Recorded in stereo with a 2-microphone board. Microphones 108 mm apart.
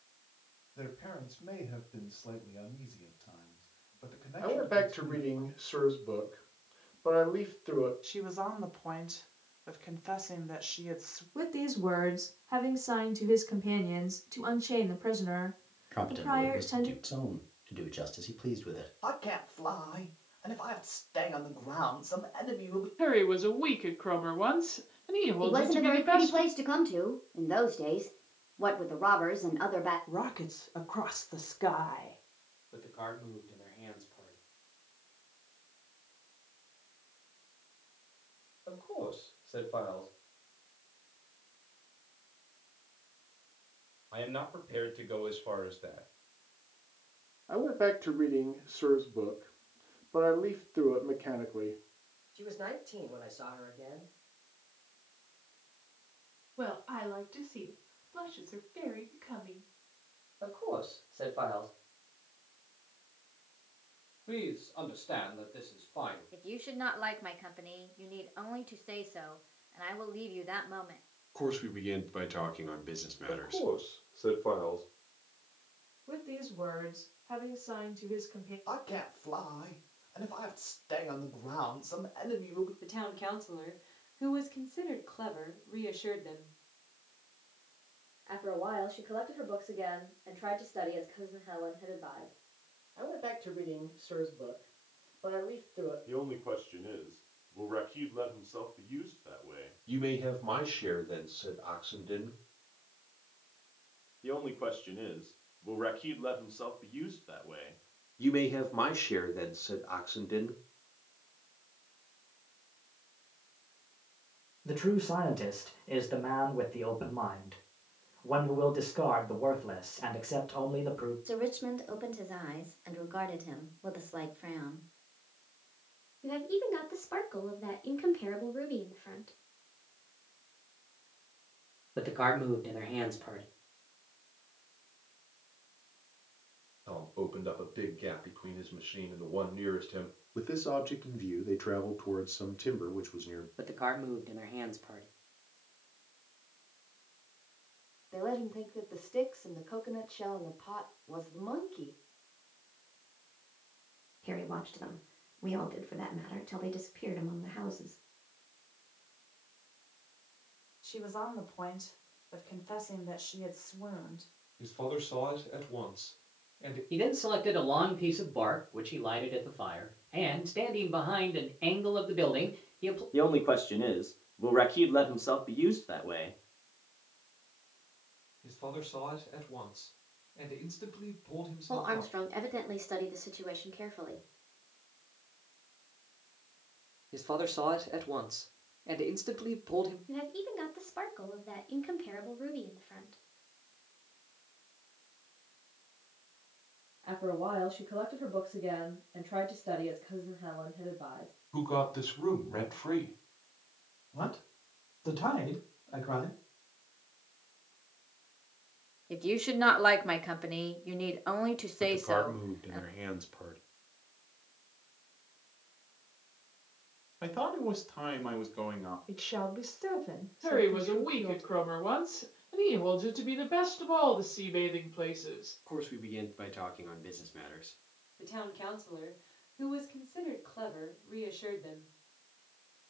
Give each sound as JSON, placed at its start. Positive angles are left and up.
{"t": 0.8, "sound": "a man speaking", "side_deg": 65, "distance_m": 2.5}
{"t": 4.4, "sound": "a man speaking", "side_deg": 5, "distance_m": 1.5}
{"t": 8.0, "sound": "a woman speaking", "side_deg": -5, "distance_m": 1.1}
{"t": 11.3, "sound": "a woman speaking", "side_deg": -30, "distance_m": 1.0}
{"t": 15.9, "sound": "a man speaking", "side_deg": 5, "distance_m": 1.3}
{"t": 19.0, "sound": "a man speaking", "side_deg": 55, "distance_m": 2.0}
{"t": 23.0, "sound": "a woman speaking", "side_deg": 10, "distance_m": 0.7}
{"t": 25.4, "sound": "a woman speaking", "side_deg": 10, "distance_m": 0.7}
{"t": 30.1, "sound": "a woman speaking", "side_deg": 40, "distance_m": 0.8}
{"t": 32.7, "sound": "a man speaking", "side_deg": 50, "distance_m": 1.8}
{"t": 38.7, "sound": "a man speaking", "side_deg": 60, "distance_m": 2.5}
{"t": 44.1, "sound": "a man speaking", "side_deg": -55, "distance_m": 1.6}
{"t": 47.5, "sound": "a man speaking", "side_deg": -25, "distance_m": 0.7}
{"t": 52.4, "sound": "a man speaking", "side_deg": -35, "distance_m": 2.5}
{"t": 56.6, "sound": "a woman speaking", "side_deg": -15, "distance_m": 1.7}
{"t": 60.4, "sound": "a man speaking", "side_deg": -45, "distance_m": 1.9}
{"t": 64.3, "sound": "a man speaking", "side_deg": 55, "distance_m": 2.0}
{"t": 66.3, "sound": "a woman speaking", "side_deg": -15, "distance_m": 0.8}
{"t": 71.3, "sound": "a man speaking", "side_deg": 0, "distance_m": 1.0}
{"t": 73.3, "sound": "a man speaking", "side_deg": 35, "distance_m": 1.3}
{"t": 76.1, "sound": "a woman speaking", "side_deg": -35, "distance_m": 2.5}
{"t": 78.7, "sound": "a man speaking", "side_deg": 50, "distance_m": 1.9}
{"t": 82.8, "sound": "a woman speaking", "side_deg": 40, "distance_m": 1.3}
{"t": 88.3, "sound": "a woman speaking", "side_deg": -35, "distance_m": 1.1}
{"t": 93.0, "sound": "a man speaking", "side_deg": -55, "distance_m": 2.0}
{"t": 96.1, "sound": "a man speaking", "side_deg": -25, "distance_m": 1.4}
{"t": 99.9, "sound": "a man speaking", "side_deg": -55, "distance_m": 3.0}
{"t": 104.2, "sound": "a man speaking", "side_deg": 10, "distance_m": 1.1}
{"t": 108.2, "sound": "a man speaking", "side_deg": 25, "distance_m": 0.8}
{"t": 114.7, "sound": "a man speaking", "side_deg": 0, "distance_m": 1.2}
{"t": 121.2, "sound": "a woman speaking", "side_deg": -15, "distance_m": 1.0}
{"t": 126.2, "sound": "a woman speaking", "side_deg": 25, "distance_m": 1.4}
{"t": 132.0, "sound": "a man speaking", "side_deg": 0, "distance_m": 1.0}
{"t": 136.9, "sound": "a man speaking", "side_deg": -55, "distance_m": 2.0}
{"t": 140.3, "sound": "a man speaking", "side_deg": 25, "distance_m": 0.9}
{"t": 143.6, "sound": "a man speaking", "side_deg": -30, "distance_m": 0.8}
{"t": 148.1, "sound": "a woman speaking", "side_deg": 10, "distance_m": 1.2}
{"t": 154.2, "sound": "a woman speaking", "side_deg": 10, "distance_m": 1.2}
{"t": 160.8, "sound": "a woman speaking", "side_deg": 40, "distance_m": 1.5}
{"t": 164.6, "sound": "a man speaking", "side_deg": 70, "distance_m": 2.0}
{"t": 166.9, "sound": "a man speaking", "side_deg": -10, "distance_m": 1.3}
{"t": 173.1, "sound": "a man speaking", "side_deg": 25, "distance_m": 0.8}
{"t": 178.4, "sound": "a man speaking", "side_deg": 45, "distance_m": 2.0}
{"t": 181.7, "sound": "a woman speaking", "side_deg": -25, "distance_m": 1.0}
{"t": 187.1, "sound": "a man speaking", "side_deg": -35, "distance_m": 0.8}
{"t": 190.1, "sound": "a woman speaking", "side_deg": 10, "distance_m": 1.1}
{"t": 197.0, "sound": "a woman speaking", "side_deg": -60, "distance_m": 2.5}
{"t": 201.5, "sound": "a woman speaking", "side_deg": 40, "distance_m": 2.0}
{"t": 204.1, "sound": "a man speaking", "side_deg": 65, "distance_m": 1.8}
{"t": 209.1, "sound": "a woman speaking", "side_deg": -5, "distance_m": 0.7}
{"t": 211.8, "sound": "a man speaking", "side_deg": -10, "distance_m": 0.8}
{"t": 217.2, "sound": "a man speaking", "side_deg": 0, "distance_m": 1.4}
{"t": 219.1, "sound": "a woman speaking", "side_deg": 0, "distance_m": 1.4}
{"t": 220.4, "sound": "a woman speaking", "side_deg": 35, "distance_m": 1.5}
{"t": 225.7, "sound": "a man speaking", "side_deg": 15, "distance_m": 1.0}
{"t": 228.2, "sound": "a woman speaking", "side_deg": 45, "distance_m": 1.9}